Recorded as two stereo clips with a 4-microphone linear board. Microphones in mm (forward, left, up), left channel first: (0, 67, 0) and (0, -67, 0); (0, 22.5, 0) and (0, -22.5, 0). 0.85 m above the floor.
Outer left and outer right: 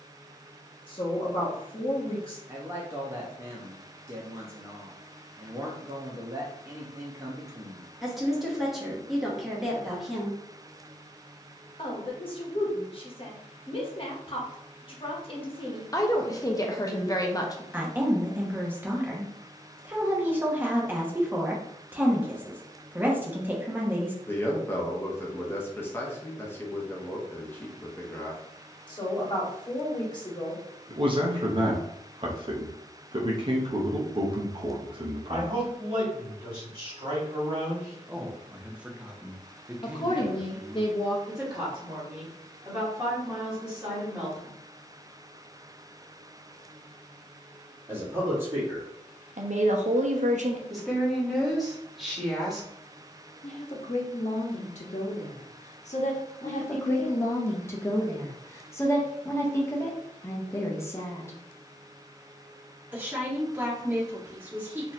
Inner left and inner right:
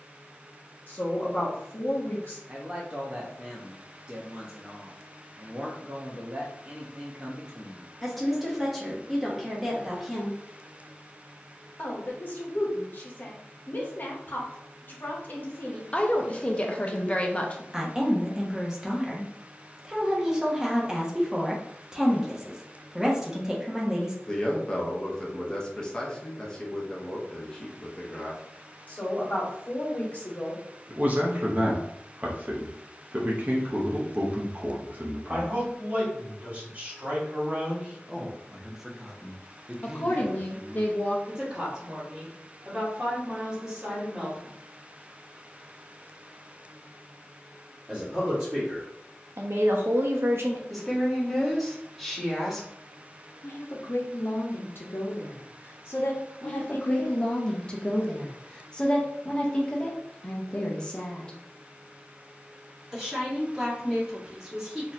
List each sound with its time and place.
0.9 s a woman speaking: 40° left (ahead or behind), 1.0 m
2.5 s a man speaking: 25° right (ahead or behind), 0.7 m
8.0 s a woman speaking: centre (ahead or behind), 1.3 m
11.8 s a woman speaking: 40° left (ahead or behind), 1.2 m
15.9 s a woman speaking: 25° left (ahead or behind), 0.7 m
17.7 s a woman speaking: 15° right (ahead or behind), 1.1 m
24.3 s a man speaking: 15° left (ahead or behind), 0.9 m
28.9 s a woman speaking: 35° left (ahead or behind), 1.6 m
30.9 s a man speaking: 40° right (ahead or behind), 0.8 m
35.3 s a man speaking: 35° right (ahead or behind), 2 m
38.1 s a man speaking: 10° right (ahead or behind), 0.7 m
39.8 s a woman speaking: 35° left (ahead or behind), 0.6 m
41.3 s a woman speaking: 15° right (ahead or behind), 1.6 m
47.9 s a man speaking: 20° right (ahead or behind), 2 m
49.4 s a woman speaking: 65° right (ahead or behind), 0.8 m
50.7 s a woman speaking: centre (ahead or behind), 1.6 m
53.4 s a woman speaking: 60° left (ahead or behind), 1.0 m
56.4 s a woman speaking: 20° left (ahead or behind), 0.8 m
62.9 s a woman speaking: 15° right (ahead or behind), 1.8 m